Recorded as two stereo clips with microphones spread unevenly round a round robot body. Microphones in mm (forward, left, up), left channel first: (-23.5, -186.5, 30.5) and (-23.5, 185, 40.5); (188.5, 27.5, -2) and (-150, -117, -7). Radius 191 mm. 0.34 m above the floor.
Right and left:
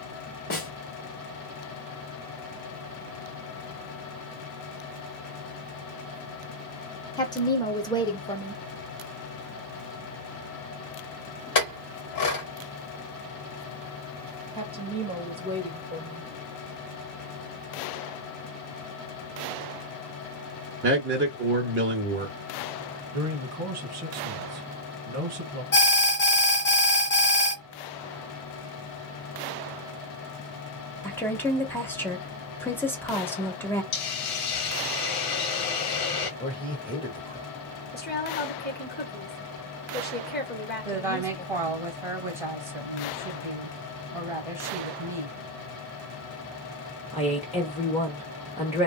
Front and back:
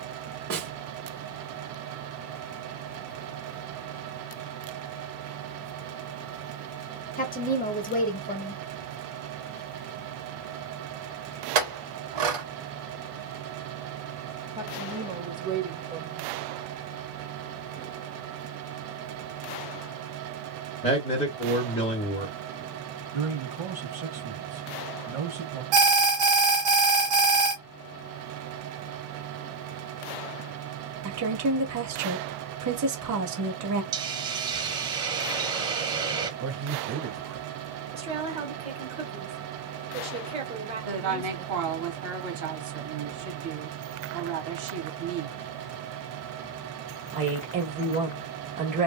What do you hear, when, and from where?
0.5 s a snare drum: 140° right, 1.5 m
7.2 s a woman speaking: 25° right, 1.0 m
11.6 s a clink: 125° right, 1.2 m
14.6 s a woman speaking: 145° left, 1.5 m
20.8 s a man speaking: 80° left, 0.9 m
23.1 s a man speaking: 120° left, 1.2 m
25.7 s an alarm: 150° right, 1.2 m
31.0 s a woman speaking: 170° right, 1.3 m
33.9 s a hiss: 80° right, 1.0 m
36.4 s a man speaking: 160° right, 1.9 m
37.9 s a woman speaking: 105° right, 1.3 m
40.9 s a woman speaking: 175° left, 1.7 m
47.1 s a woman speaking: 130° right, 1.4 m